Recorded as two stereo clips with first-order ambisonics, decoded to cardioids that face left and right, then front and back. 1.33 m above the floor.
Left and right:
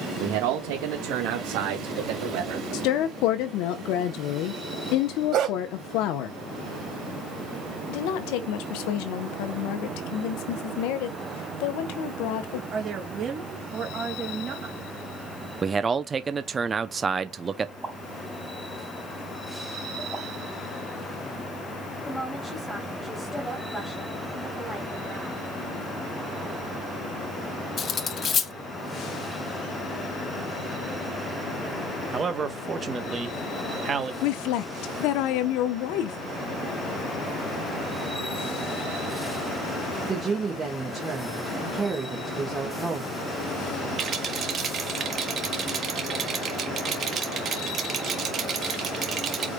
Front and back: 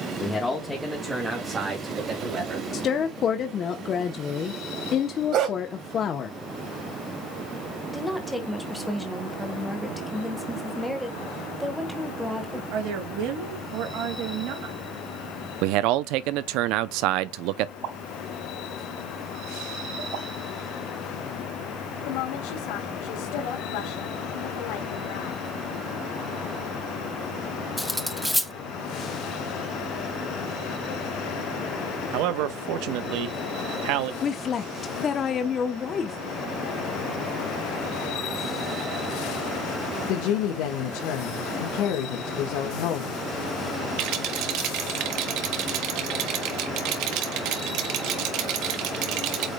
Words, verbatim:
We had all taken a turn outside to look at the weather. Stir a quart of milk gradually into a quart of flour. It did not take much persuasion on the part of Margaret to convince Missus Meredith that a winter abroad would... Are there rim or are there not? We had all taken a turn outside to look at... The moment she saw him, she stood up blushing with a light in her eyes. However, fortunately, Hallie... Reflect that I am your wife. The genie then returned and carried him to his own home.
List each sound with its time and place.
0.2 s a man speaking: 70° right, 1.4 m; by 2.6 s 125° right, 2.5 m
2.7 s a woman speaking: 60° left, 0.8 m
5.3 s a dog barking: 135° right, 2.5 m
7.9 s a woman speaking: 90° left, 1.4 m
12.7 s a woman speaking: 150° right, 2.5 m
15.6 s a man speaking: 160° right, 0.5 m
17.8 s a pop: 165° right, 5.5 m
22.1 s a woman speaking: 10° left, 3 m
27.8 s cutlery clinking: 90° left, 0.7 m
32.1 s a man speaking: 160° right, 1.0 m
34.2 s a woman speaking: 65° left, 0.8 m
40.1 s a woman speaking: 15° right, 1.5 m
44.0 s a rattle: 150° right, 1.4 m